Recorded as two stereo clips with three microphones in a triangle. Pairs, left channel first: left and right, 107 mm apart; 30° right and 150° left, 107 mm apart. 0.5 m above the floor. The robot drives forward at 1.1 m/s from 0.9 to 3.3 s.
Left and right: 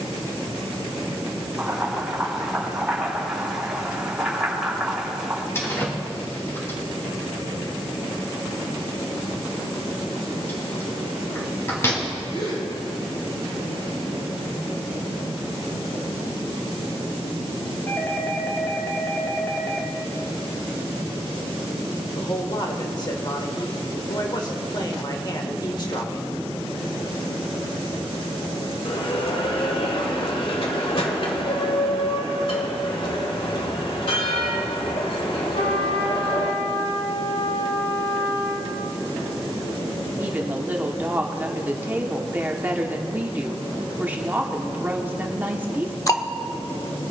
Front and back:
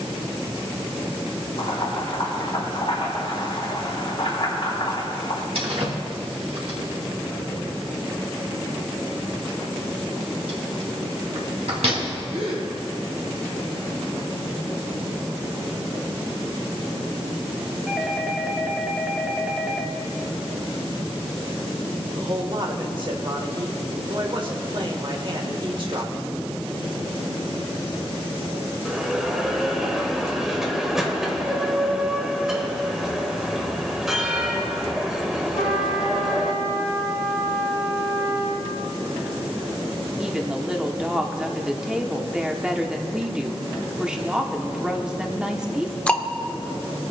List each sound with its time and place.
1.6 s boiling: 5° right, 4.5 m; by 5.5 s 10° right, 2.5 m
5.5 s a door slam: 155° left, 3 m
12.3 s a gasp: 130° left, 4.5 m
17.9 s a doorbell: 80° left, 1.1 m
22.1 s a man speaking: 125° left, 1.5 m
28.9 s a bell: 65° left, 1.3 m
35.5 s a trumpet: 90° left, 3.5 m
40.2 s a woman speaking: 135° right, 1.0 m
46.1 s ticking: 45° left, 0.7 m